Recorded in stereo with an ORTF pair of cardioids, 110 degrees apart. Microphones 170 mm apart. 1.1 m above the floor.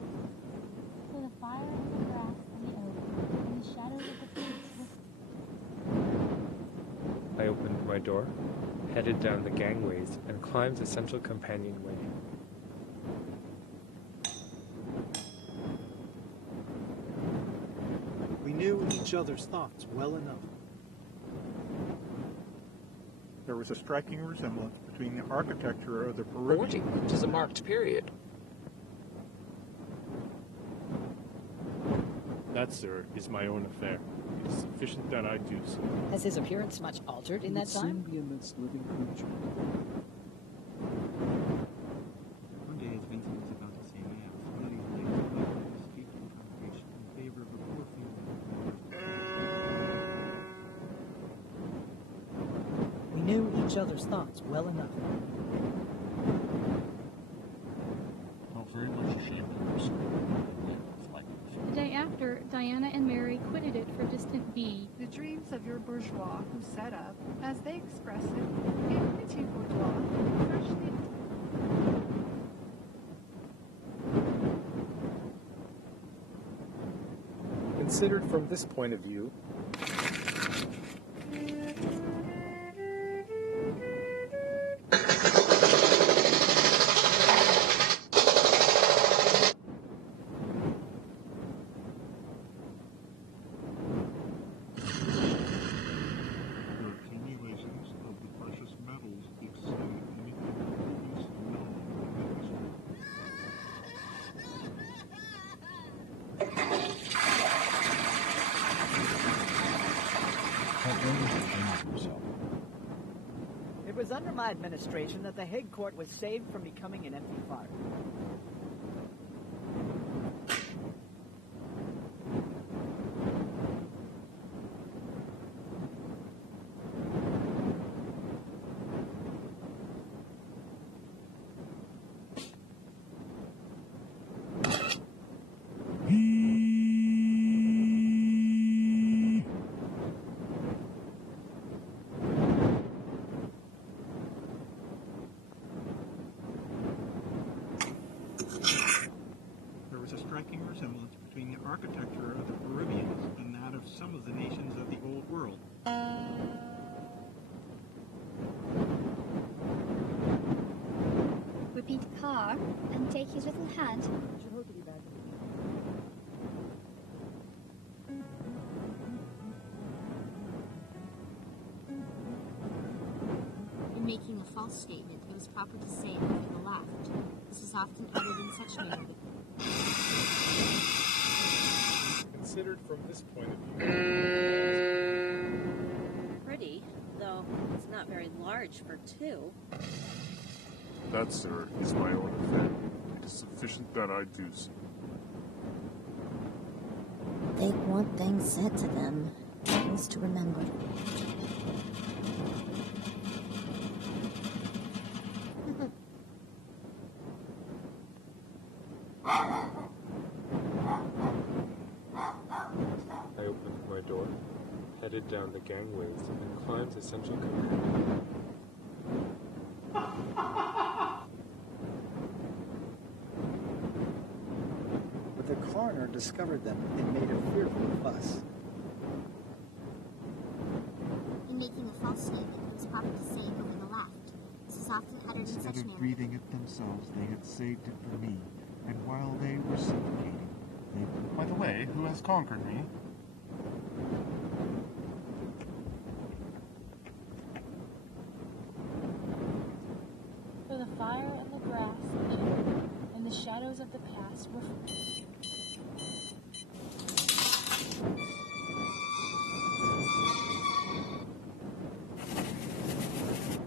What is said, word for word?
For the fire and the grass and the oak and the shadows of the trees. I opened my door, headed down the gangways, and climbed the central companionway. We knew each other's thoughts well enough. There was a striking resemblance between the architecture of the Peruvian, which is a marked period. That, sir, is my own affair. It is sufficient that I do so. Has his appearance much altered in that time? Be amidst living creatures. One day his Vincent was about to say mass, one of these ladies went to the street congregation in favor of a poor female. We knew each other's thoughts well enough. Felt very much ashamed of herself. The day after, Diana and Mary quitted it for distant B. The dreams of your bourgeois who set up, as they express it, a petit bourgeois, freshly. Considered from this point of view, it was under my administration that the Hague Court was saved from becoming an empty fire. Resemblance between the architecture of the Peruvians and that of some of the nations of the Old World. Repeat car and take his little hand. In making a false statement, it was proper to say it with the left. This is often uttered in such manner that considered from this point of view. Pretty, though it's not very large for two. That, sir, is my own affair. It is sufficient that I do so. Take one thing said to them, things to remember. Headed down the gangways and climbed the central compartment. But the coroner discovered them and made a fearful fuss. In making a false statement, it was proper to say it over the left. This is often uttered in such manner. Instead of breathing it themselves, they had saved it for me, and while they were suffocating, they... By the way, who has conquered me? Fire and the grass and the earth and the shadows of the past were...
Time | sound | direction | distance
1.1 | a woman speaking | 25° left | ?
4.0 | throat clearing | 10° right | ?
7.4 | a man speaking | 55° left | ?
14.2 | a doorbell | 55° right | ?
18.4 | a man speaking | 60° right | ?
23.5 | a man speaking | 15° right | ?
26.5 | a woman speaking | 70° left | ?
32.5 | a man speaking | 45° right | ?
36.1 | a man speaking | 40° left | ?
37.5 | a man speaking | 40° left | ?
42.7 | a man speaking | 45° left | ?
48.9 | a violin | 15° right | ?
53.1 | a man speaking | 30° left | ?
58.5 | a man speaking | 35° left | ?
61.7 | a woman speaking | 60° right | ?
65.0 | a woman speaking | 5° right | ?
77.8 | a man speaking | 20° right | ?
79.7 | crumpling | 5° right | ?
81.3 | a flute | 5° right | ?
84.9 | a drill | 60° right | ?
94.8 | an explosion | 70° right | ?
96.8 | a man speaking | 35° left | ?
102.9 | crying | 50° left | ?
106.4 | a toilet flushing | 45° right | ?
110.8 | a man speaking | 45° left | ?
113.9 | a man speaking | 10° left | ?
120.2 | a crack | 45° right | ?
132.4 | a snare drum | 40° left | ?
134.6 | a camera shutter | 35° right | ?
136.1 | a phone buzzing | 15° left | ?
147.8 | cutlery clinking | 45° right | ?
149.9 | a man speaking | 60° left | ?
155.9 | a guitar | 35° right | ?
161.8 | a woman speaking | 50° right | ?
164.3 | a man speaking | 45° left | ?
168.1 | a piano | 10° left | ?
173.9 | a woman speaking | 30° left | ?
178.1 | a cough | 15° right | ?
179.6 | a drill | 55° left | ?
182.3 | a man speaking | 60° left | ?
183.8 | a violin | 10° right | ?
186.5 | a woman speaking | 60° right | ?
189.7 | an explosion | 65° right | ?
191.1 | a man speaking | 20° left | ?
197.6 | a woman speaking | 25° right | ?
199.7 | a rattle | 40° left | ?
205.7 | a giggle | 50° left | ?
209.2 | a dog barking | straight ahead | ?
213.4 | a man speaking | 30° left | ?
219.9 | laughter | 5° left | ?
225.4 | a man speaking | 60° right | ?
231.5 | a woman speaking | 20° left | ?
235.3 | a man speaking | 60° left | ?
241.4 | a man speaking | 50° left | ?
245.4 | running footsteps | 55° left | ?
250.7 | a woman speaking | 25° right | ?
254.9 | an alarm clock | 35° left | ?
256.7 | chewing | 40° left | ?
258.2 | a squeak | 40° left | ?
262.2 | writing | 65° left | ?